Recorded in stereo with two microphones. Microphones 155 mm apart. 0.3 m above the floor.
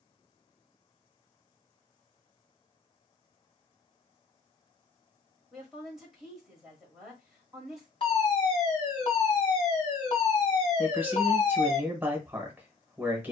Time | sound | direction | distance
5.5 | a woman speaking | centre (ahead or behind) | 1.0 m
8.0 | a fire alarm | 30° left (ahead or behind) | 2 m
10.8 | a man speaking | 15° right (ahead or behind) | 0.9 m